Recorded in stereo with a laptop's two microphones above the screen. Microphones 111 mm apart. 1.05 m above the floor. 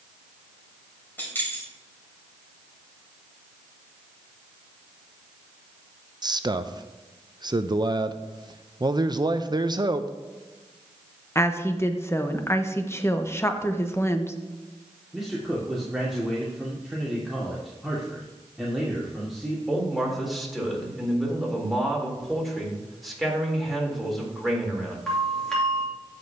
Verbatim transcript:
"Stuff," said the lad. "While there's life there's hope." As he did so, an icy chill shot through his limbs. Mister Cook was graduated from Trinity College, Hartford, and later from C. Old Martha stood in the middle of a mob of poultry, scattering handfuls of grain around.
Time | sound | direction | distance
1.2 | keys jangling | 20° left (ahead or behind) | 3 m
6.2 | a man speaking | 40° right (ahead or behind) | 0.6 m
11.3 | a woman speaking | 20° left (ahead or behind) | 1.0 m
15.1 | a man speaking | centre (ahead or behind) | 2 m
19.7 | a man speaking | centre (ahead or behind) | 3.5 m
25.1 | a doorbell | 5° left (ahead or behind) | 2.5 m